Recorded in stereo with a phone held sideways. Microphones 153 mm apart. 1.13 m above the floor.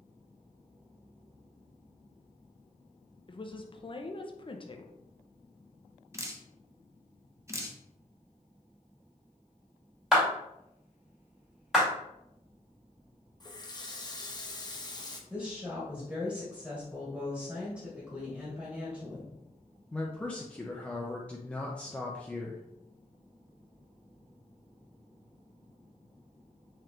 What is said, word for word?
It was as plain as printing. This shot was very successful both scientifically and financially. My persecutor, however, did not stop here.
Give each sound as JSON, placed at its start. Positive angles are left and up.
{"t": 3.3, "sound": "a woman speaking", "side_deg": 35, "distance_m": 0.5}
{"t": 6.1, "sound": "dripping", "side_deg": -20, "distance_m": 0.5}
{"t": 10.1, "sound": "a clap", "side_deg": -5, "distance_m": 1.9}
{"t": 13.4, "sound": "a running tap", "side_deg": 30, "distance_m": 0.6}
{"t": 15.3, "sound": "a woman speaking", "side_deg": -10, "distance_m": 1.4}
{"t": 19.9, "sound": "a man speaking", "side_deg": 10, "distance_m": 0.5}